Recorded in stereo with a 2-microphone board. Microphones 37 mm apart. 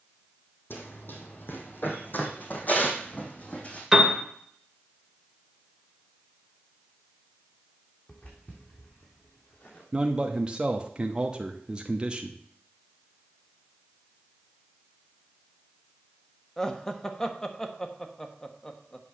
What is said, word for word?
None but himself can alter his condition.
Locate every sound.
0.7 s running footsteps: 65° left (ahead or behind), 1.7 m; by 3.8 s 35° left (ahead or behind), 2 m
3.9 s a piano: 5° right (ahead or behind), 1.9 m
8.1 s footsteps: 40° left (ahead or behind), 3 m; by 9.8 s 50° left (ahead or behind), 4 m
9.9 s a man speaking: 25° right (ahead or behind), 0.8 m
16.6 s laughter: 15° left (ahead or behind), 1.2 m